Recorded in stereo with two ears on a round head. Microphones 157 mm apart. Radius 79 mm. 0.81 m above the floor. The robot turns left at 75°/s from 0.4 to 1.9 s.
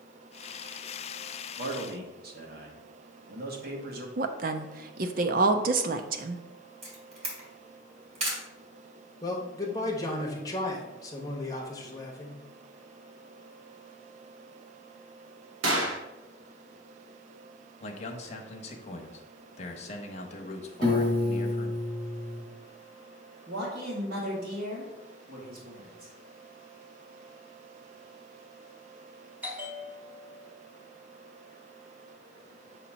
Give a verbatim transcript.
Bartleby, said I. And those papers are... What then, if they all disliked him? Well, goodbye, John, if you try it, said one of the officers, laughing. Like young sapling sequoias, they are sending out their roots far and near for... Walk in, mother dear, were his words.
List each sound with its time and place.
1.6 s a man speaking: 60° right (ahead or behind), 1.2 m
4.2 s a woman speaking: 50° right (ahead or behind), 0.6 m
6.8 s a camera shutter: 35° right (ahead or behind), 2 m
9.2 s a man speaking: 20° left (ahead or behind), 1.1 m
15.6 s a gunshot: 80° right, 1.1 m
17.8 s a man speaking: 40° left (ahead or behind), 0.9 m
20.8 s a piano: 60° right (ahead or behind), 3 m
23.5 s a man speaking: 50° right (ahead or behind), 1.5 m
29.4 s a bell: 10° right (ahead or behind), 0.9 m